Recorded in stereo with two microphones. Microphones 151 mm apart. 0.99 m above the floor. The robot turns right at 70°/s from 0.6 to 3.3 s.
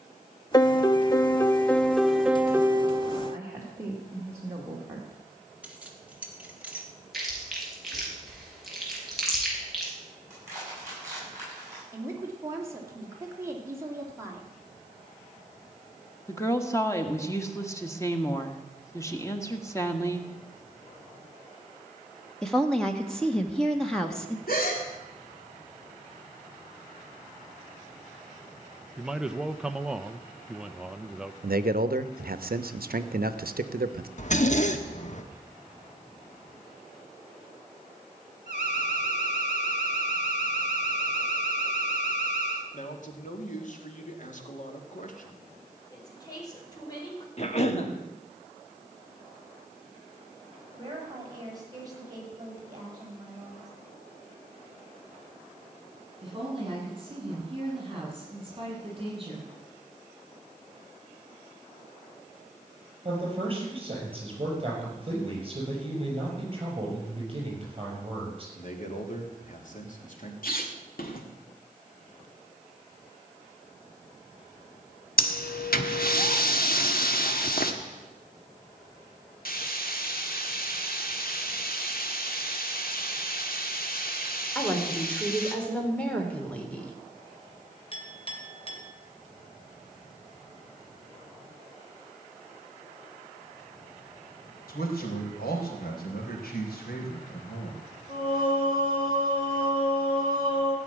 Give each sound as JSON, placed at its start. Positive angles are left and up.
{"t": 0.5, "sound": "a piano", "side_deg": 25, "distance_m": 0.8}
{"t": 3.3, "sound": "a woman speaking", "side_deg": -20, "distance_m": 2.0}
{"t": 5.6, "sound": "keys jangling", "side_deg": -10, "distance_m": 1.9}
{"t": 7.1, "sound": "chewing", "side_deg": 0, "distance_m": 4.5}
{"t": 10.3, "sound": "crushing", "side_deg": -15, "distance_m": 9.5}
{"t": 11.9, "sound": "a woman speaking", "side_deg": -20, "distance_m": 3.0}
{"t": 16.3, "sound": "a woman speaking", "side_deg": 20, "distance_m": 1.5}
{"t": 22.4, "sound": "a woman speaking", "side_deg": 5, "distance_m": 1.0}
{"t": 24.5, "sound": "a gasp", "side_deg": 75, "distance_m": 2.5}
{"t": 29.0, "sound": "a man speaking", "side_deg": -5, "distance_m": 0.7}
{"t": 31.4, "sound": "a man speaking", "side_deg": -80, "distance_m": 0.9}
{"t": 34.2, "sound": "a zipper", "side_deg": 55, "distance_m": 0.9}
{"t": 38.5, "sound": "an alarm", "side_deg": 55, "distance_m": 2.5}
{"t": 42.7, "sound": "a man speaking", "side_deg": 55, "distance_m": 2.0}
{"t": 45.9, "sound": "a woman speaking", "side_deg": 25, "distance_m": 4.5}
{"t": 47.4, "sound": "a cough", "side_deg": 45, "distance_m": 2.0}
{"t": 50.7, "sound": "a woman speaking", "side_deg": -25, "distance_m": 6.0}
{"t": 56.2, "sound": "a woman speaking", "side_deg": -35, "distance_m": 9.0}
{"t": 63.0, "sound": "a man speaking", "side_deg": -35, "distance_m": 6.5}
{"t": 68.5, "sound": "a man speaking", "side_deg": 60, "distance_m": 3.0}
{"t": 70.4, "sound": "a squeak", "side_deg": 75, "distance_m": 1.8}
{"t": 75.2, "sound": "breathing", "side_deg": 75, "distance_m": 1.2}
{"t": 79.5, "sound": "frying", "side_deg": 75, "distance_m": 1.6}
{"t": 84.5, "sound": "a woman speaking", "side_deg": 10, "distance_m": 3.0}
{"t": 87.9, "sound": "a clink", "side_deg": 40, "distance_m": 2.5}
{"t": 94.7, "sound": "a man speaking", "side_deg": 85, "distance_m": 4.0}
{"t": 98.1, "sound": "singing", "side_deg": 70, "distance_m": 3.0}